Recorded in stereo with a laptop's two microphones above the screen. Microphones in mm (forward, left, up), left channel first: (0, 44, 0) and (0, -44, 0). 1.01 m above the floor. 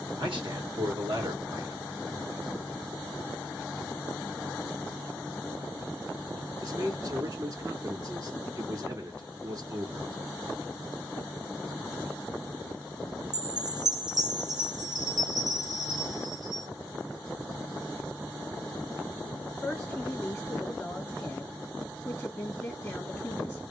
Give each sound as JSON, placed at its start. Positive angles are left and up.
{"t": 0.2, "sound": "a man speaking", "side_deg": -75, "distance_m": 1.7}
{"t": 6.6, "sound": "a man speaking", "side_deg": -40, "distance_m": 1.9}
{"t": 13.3, "sound": "a chime", "side_deg": -50, "distance_m": 1.2}
{"t": 19.6, "sound": "a woman speaking", "side_deg": 15, "distance_m": 1.5}